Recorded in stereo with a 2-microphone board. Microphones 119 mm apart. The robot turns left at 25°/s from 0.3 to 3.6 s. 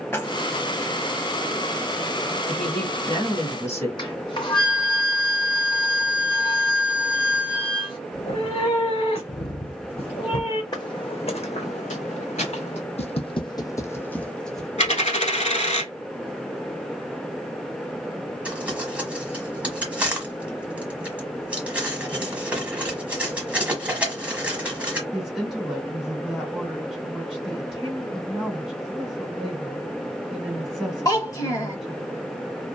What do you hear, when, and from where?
0.1 s keys jangling: 20° left (ahead or behind), 0.7 m
2.5 s a woman speaking: 5° left (ahead or behind), 1.5 m; by 3.9 s 25° left (ahead or behind), 1.5 m
4.0 s a flute: 40° left (ahead or behind), 1.9 m
8.1 s a cat meowing: 55° left (ahead or behind), 1.4 m
10.7 s footsteps: 35° left (ahead or behind), 1.0 m; by 12.8 s 65° left (ahead or behind), 1.6 m
13.0 s footsteps: 70° left (ahead or behind), 0.6 m; by 14.7 s centre (ahead or behind), 1.1 m
14.8 s a dropped coin: 70° left (ahead or behind), 0.7 m
18.4 s crumpling: 10° right (ahead or behind), 1.2 m
25.1 s a woman speaking: 5° right (ahead or behind), 2.0 m
31.1 s a child speaking: 30° left (ahead or behind), 0.7 m